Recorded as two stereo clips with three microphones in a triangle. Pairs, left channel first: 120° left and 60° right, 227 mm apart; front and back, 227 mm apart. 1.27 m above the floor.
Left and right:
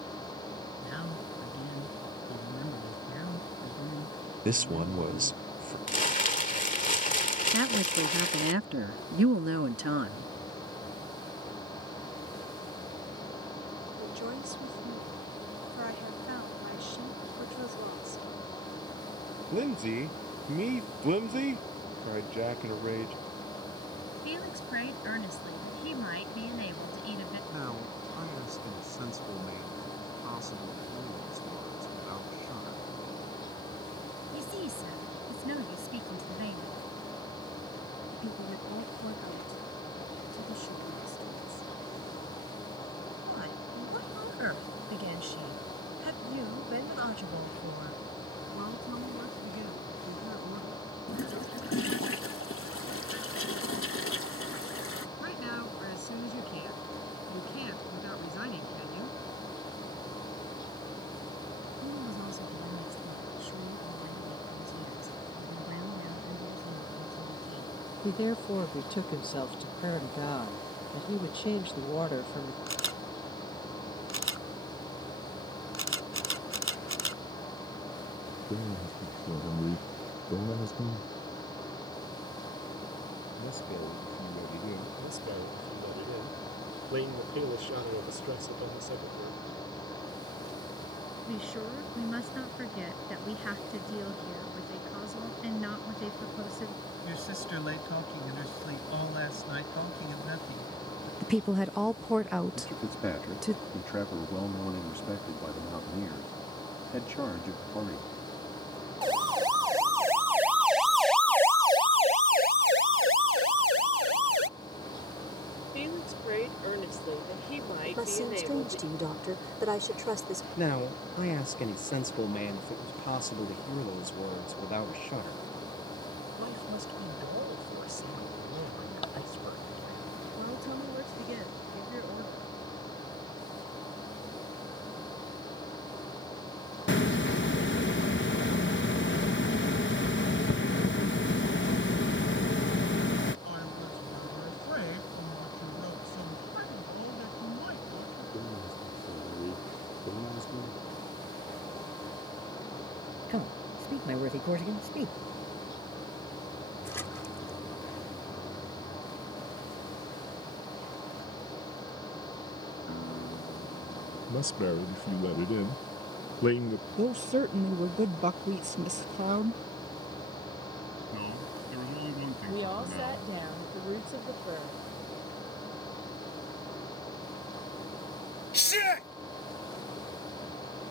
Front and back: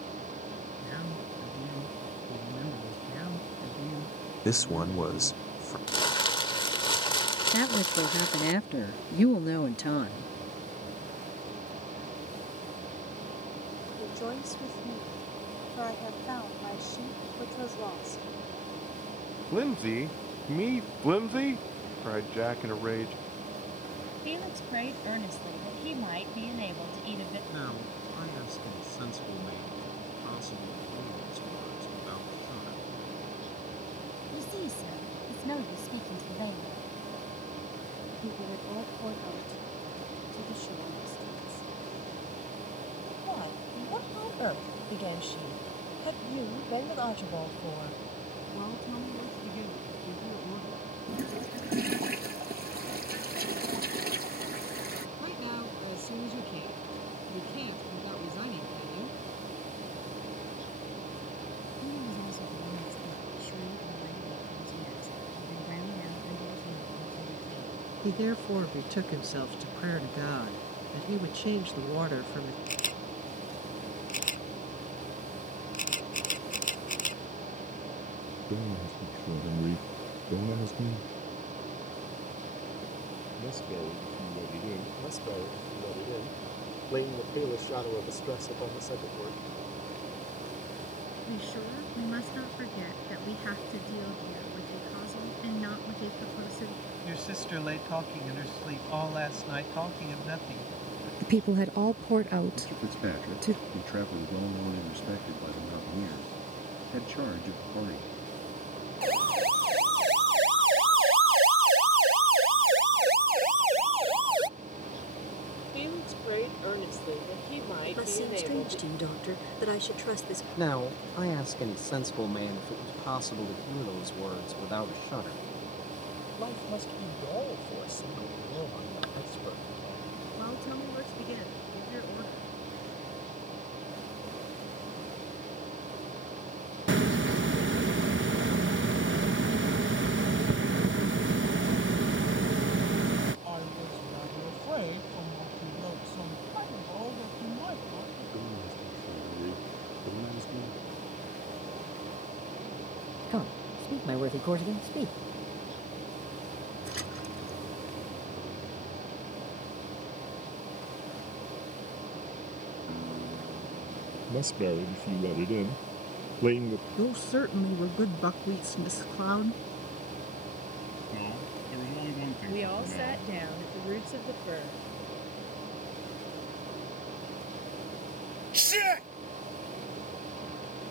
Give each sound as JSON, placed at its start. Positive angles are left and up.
{"t": 0.8, "sound": "a man speaking", "azimuth_deg": 135}
{"t": 3.1, "sound": "a man speaking", "azimuth_deg": 90}
{"t": 4.5, "sound": "a man speaking", "azimuth_deg": -70}
{"t": 5.9, "sound": "crumpling", "azimuth_deg": 65}
{"t": 7.5, "sound": "a woman speaking", "azimuth_deg": -45}
{"t": 14.0, "sound": "a woman speaking", "azimuth_deg": -75}
{"t": 19.5, "sound": "a man speaking", "azimuth_deg": -100}
{"t": 24.2, "sound": "a woman speaking", "azimuth_deg": 120}
{"t": 27.5, "sound": "a man speaking", "azimuth_deg": 15}
{"t": 34.3, "sound": "a woman speaking", "azimuth_deg": -75}
{"t": 38.1, "sound": "a woman speaking", "azimuth_deg": 115}
{"t": 43.2, "sound": "a woman speaking", "azimuth_deg": -65}
{"t": 48.5, "sound": "a woman speaking", "azimuth_deg": -65}
{"t": 51.1, "sound": "a toilet flushing", "azimuth_deg": 135}
{"t": 55.2, "sound": "a woman speaking", "azimuth_deg": 115}
{"t": 61.8, "sound": "a woman speaking", "azimuth_deg": -50}
{"t": 68.0, "sound": "a woman speaking", "azimuth_deg": -170}
{"t": 72.7, "sound": "a camera shutter", "azimuth_deg": -50}
{"t": 78.5, "sound": "a man speaking", "azimuth_deg": -175}
{"t": 83.4, "sound": "a man speaking", "azimuth_deg": 85}
{"t": 85.0, "sound": "a man speaking", "azimuth_deg": -75}
{"t": 91.3, "sound": "a woman speaking", "azimuth_deg": 25}
{"t": 97.0, "sound": "a man speaking", "azimuth_deg": 95}
{"t": 101.2, "sound": "a woman speaking", "azimuth_deg": -150}
{"t": 102.5, "sound": "a man speaking", "azimuth_deg": -160}
{"t": 109.0, "sound": "a siren", "azimuth_deg": -130}
{"t": 115.7, "sound": "a woman speaking", "azimuth_deg": 60}
{"t": 117.8, "sound": "a woman speaking", "azimuth_deg": 15}
{"t": 120.6, "sound": "a man speaking", "azimuth_deg": 70}
{"t": 126.4, "sound": "a man speaking", "azimuth_deg": -65}
{"t": 129.0, "sound": "footsteps", "azimuth_deg": -175}
{"t": 130.4, "sound": "a woman speaking", "azimuth_deg": -20}
{"t": 136.9, "sound": "a hiss", "azimuth_deg": 150}
{"t": 143.4, "sound": "a woman speaking", "azimuth_deg": 115}
{"t": 148.3, "sound": "a man speaking", "azimuth_deg": -175}
{"t": 153.3, "sound": "a man speaking", "azimuth_deg": -110}
{"t": 156.8, "sound": "a splash", "azimuth_deg": -160}
{"t": 162.9, "sound": "a guitar", "azimuth_deg": 135}
{"t": 164.3, "sound": "a man speaking", "azimuth_deg": 130}
{"t": 167.0, "sound": "a woman speaking", "azimuth_deg": 0}
{"t": 171.1, "sound": "a man speaking", "azimuth_deg": -45}
{"t": 172.5, "sound": "a woman speaking", "azimuth_deg": -130}
{"t": 178.5, "sound": "a shout", "azimuth_deg": 145}